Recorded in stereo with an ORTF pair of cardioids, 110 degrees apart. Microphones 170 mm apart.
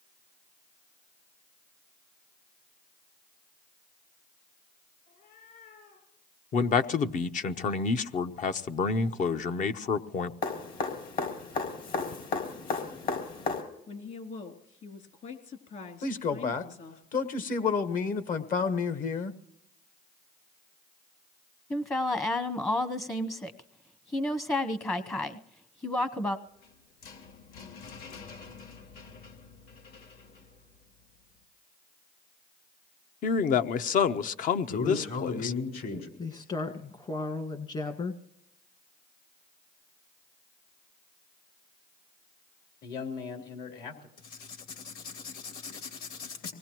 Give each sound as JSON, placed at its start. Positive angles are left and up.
{"t": 5.1, "sound": "a cat meowing", "azimuth_deg": 60, "distance_m": 9.0}
{"t": 6.5, "sound": "a man speaking", "azimuth_deg": 50, "distance_m": 0.8}
{"t": 10.4, "sound": "dripping", "azimuth_deg": 65, "distance_m": 4.5}
{"t": 13.9, "sound": "a woman speaking", "azimuth_deg": 50, "distance_m": 3.0}
{"t": 16.0, "sound": "a man speaking", "azimuth_deg": 55, "distance_m": 1.5}
{"t": 21.7, "sound": "a woman speaking", "azimuth_deg": 15, "distance_m": 0.9}
{"t": 26.5, "sound": "a rattle", "azimuth_deg": 65, "distance_m": 3.0}
{"t": 33.2, "sound": "a man speaking", "azimuth_deg": 55, "distance_m": 0.9}
{"t": 34.7, "sound": "a man speaking", "azimuth_deg": 60, "distance_m": 5.5}
{"t": 36.2, "sound": "a woman speaking", "azimuth_deg": 35, "distance_m": 1.6}
{"t": 42.8, "sound": "a man speaking", "azimuth_deg": 70, "distance_m": 3.5}
{"t": 44.2, "sound": "writing", "azimuth_deg": 60, "distance_m": 3.0}